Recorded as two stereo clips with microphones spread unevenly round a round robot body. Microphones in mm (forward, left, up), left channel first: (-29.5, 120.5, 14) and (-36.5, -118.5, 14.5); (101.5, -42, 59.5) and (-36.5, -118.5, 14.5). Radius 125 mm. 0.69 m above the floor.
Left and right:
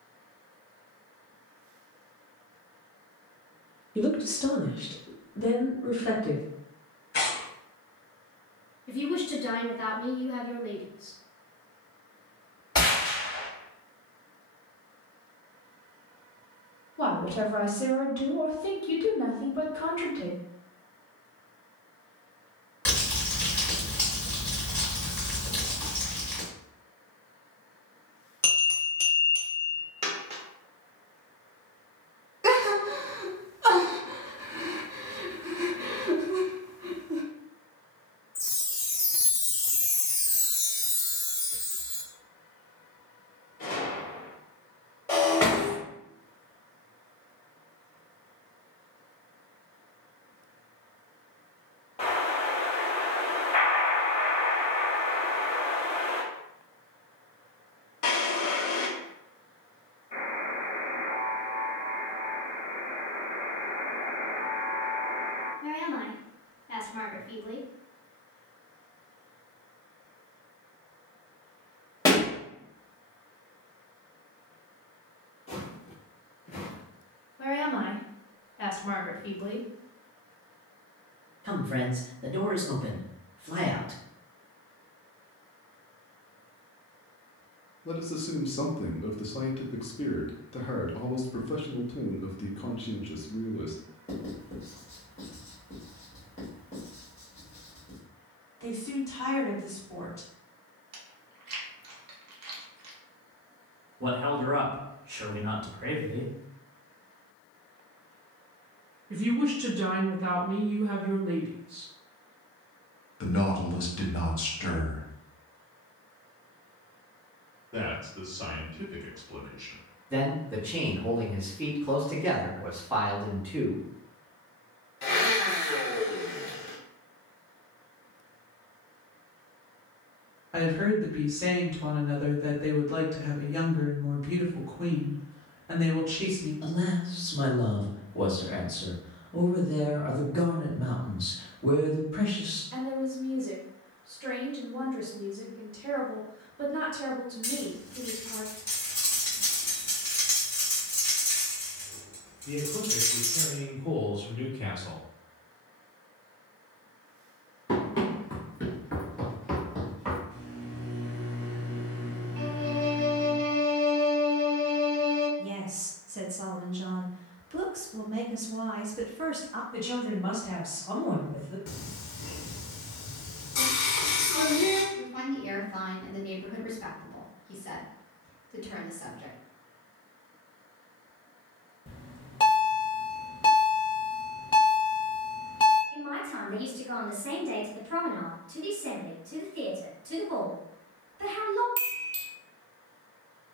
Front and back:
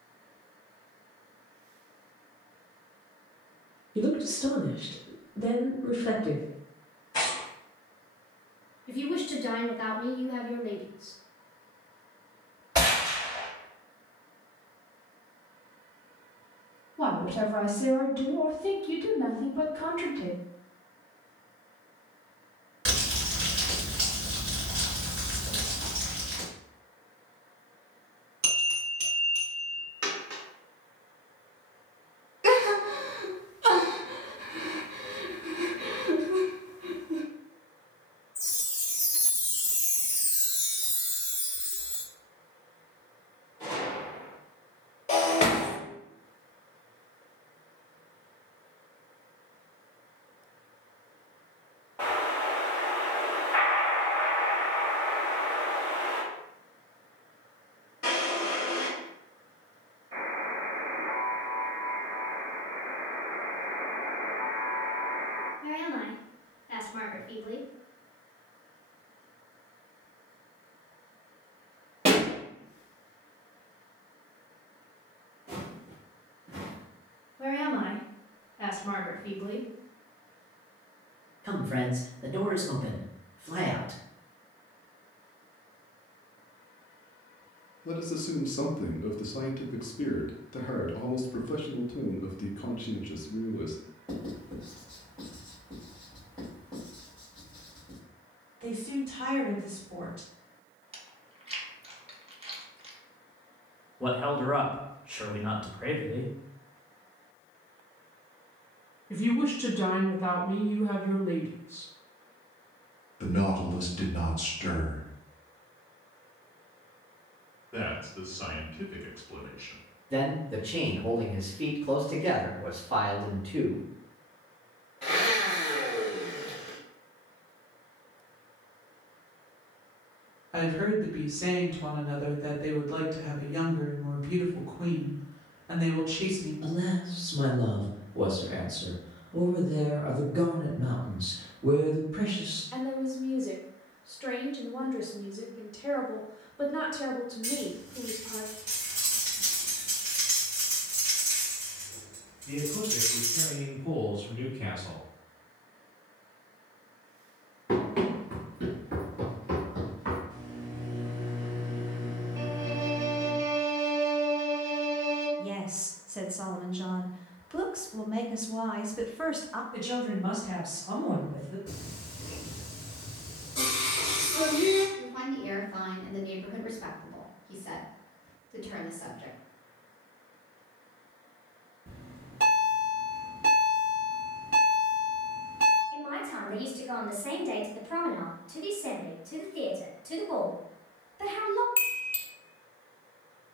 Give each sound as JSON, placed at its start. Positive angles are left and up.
{"t": 4.0, "sound": "a woman speaking", "azimuth_deg": -170, "distance_m": 0.6}
{"t": 7.1, "sound": "tearing paper", "azimuth_deg": 105, "distance_m": 1.2}
{"t": 8.9, "sound": "a woman speaking", "azimuth_deg": 50, "distance_m": 0.8}
{"t": 12.8, "sound": "a gunshot", "azimuth_deg": 160, "distance_m": 1.7}
{"t": 17.0, "sound": "a woman speaking", "azimuth_deg": 110, "distance_m": 1.4}
{"t": 22.9, "sound": "crumpling", "azimuth_deg": 170, "distance_m": 1.9}
{"t": 28.4, "sound": "a bell", "azimuth_deg": 170, "distance_m": 0.7}
{"t": 30.0, "sound": "a dropped coin", "azimuth_deg": -155, "distance_m": 0.9}
{"t": 32.4, "sound": "a gasp", "azimuth_deg": -170, "distance_m": 0.8}
{"t": 38.4, "sound": "a chime", "azimuth_deg": 130, "distance_m": 1.4}
{"t": 43.6, "sound": "a gunshot", "azimuth_deg": 140, "distance_m": 1.3}
{"t": 45.1, "sound": "breaking glass", "azimuth_deg": 10, "distance_m": 0.6}
{"t": 52.0, "sound": "an explosion", "azimuth_deg": 125, "distance_m": 0.9}
{"t": 58.0, "sound": "a drawer", "azimuth_deg": 80, "distance_m": 0.6}
{"t": 60.1, "sound": "a buzzer", "azimuth_deg": 150, "distance_m": 1.4}
{"t": 65.6, "sound": "a woman speaking", "azimuth_deg": 40, "distance_m": 1.0}
{"t": 72.0, "sound": "a pop", "azimuth_deg": 165, "distance_m": 0.9}
{"t": 75.5, "sound": "footsteps", "azimuth_deg": 150, "distance_m": 1.3}
{"t": 77.4, "sound": "a woman speaking", "azimuth_deg": 110, "distance_m": 0.9}
{"t": 81.4, "sound": "a man speaking", "azimuth_deg": -125, "distance_m": 0.9}
{"t": 87.8, "sound": "a man speaking", "azimuth_deg": 45, "distance_m": 0.5}
{"t": 94.1, "sound": "writing", "azimuth_deg": 135, "distance_m": 1.3}
{"t": 98.6, "sound": "a woman speaking", "azimuth_deg": 165, "distance_m": 1.7}
{"t": 100.9, "sound": "chewing", "azimuth_deg": -105, "distance_m": 0.7}
{"t": 104.0, "sound": "a man speaking", "azimuth_deg": -90, "distance_m": 0.9}
{"t": 109.1, "sound": "a woman speaking", "azimuth_deg": -60, "distance_m": 0.9}
{"t": 113.2, "sound": "a man speaking", "azimuth_deg": 80, "distance_m": 0.8}
{"t": 117.7, "sound": "a man speaking", "azimuth_deg": -150, "distance_m": 1.2}
{"t": 120.1, "sound": "a man speaking", "azimuth_deg": -170, "distance_m": 1.5}
{"t": 125.0, "sound": "a blender", "azimuth_deg": 120, "distance_m": 1.4}
{"t": 130.5, "sound": "a woman speaking", "azimuth_deg": -160, "distance_m": 1.1}
{"t": 136.6, "sound": "a man speaking", "azimuth_deg": 140, "distance_m": 1.2}
{"t": 142.7, "sound": "a woman speaking", "azimuth_deg": -80, "distance_m": 0.7}
{"t": 147.4, "sound": "cutlery clinking", "azimuth_deg": 170, "distance_m": 1.1}
{"t": 152.4, "sound": "a man speaking", "azimuth_deg": 160, "distance_m": 1.7}
{"t": 157.7, "sound": "running footsteps", "azimuth_deg": 35, "distance_m": 0.7}
{"t": 160.3, "sound": "a microwave", "azimuth_deg": -115, "distance_m": 1.2}
{"t": 162.4, "sound": "a violin", "azimuth_deg": -75, "distance_m": 0.6}
{"t": 165.4, "sound": "a woman speaking", "azimuth_deg": -105, "distance_m": 0.6}
{"t": 169.7, "sound": "a woman speaking", "azimuth_deg": 165, "distance_m": 1.8}
{"t": 171.7, "sound": "singing", "azimuth_deg": 90, "distance_m": 0.6}
{"t": 174.9, "sound": "a woman speaking", "azimuth_deg": 95, "distance_m": 1.1}
{"t": 181.9, "sound": "a bell", "azimuth_deg": 150, "distance_m": 0.6}
{"t": 185.9, "sound": "a man speaking", "azimuth_deg": -90, "distance_m": 1.2}
{"t": 191.8, "sound": "a chime", "azimuth_deg": -45, "distance_m": 0.5}